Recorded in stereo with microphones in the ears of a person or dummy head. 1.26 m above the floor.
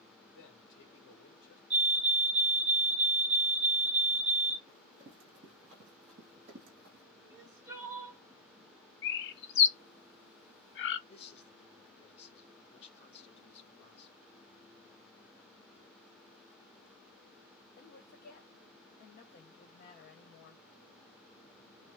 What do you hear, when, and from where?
0.3 s a man speaking: 65° left (ahead or behind), 1.5 m
1.7 s a fire alarm: 50° right (ahead or behind), 2 m
4.7 s running footsteps: 35° right (ahead or behind), 2.0 m; by 7.0 s 50° right (ahead or behind), 3 m
7.2 s crying: 25° right (ahead or behind), 2.5 m
9.0 s a bird: 75° left (ahead or behind), 0.7 m
11.1 s a man speaking: 45° left (ahead or behind), 1.4 m
17.8 s a woman speaking: 50° left (ahead or behind), 1.1 m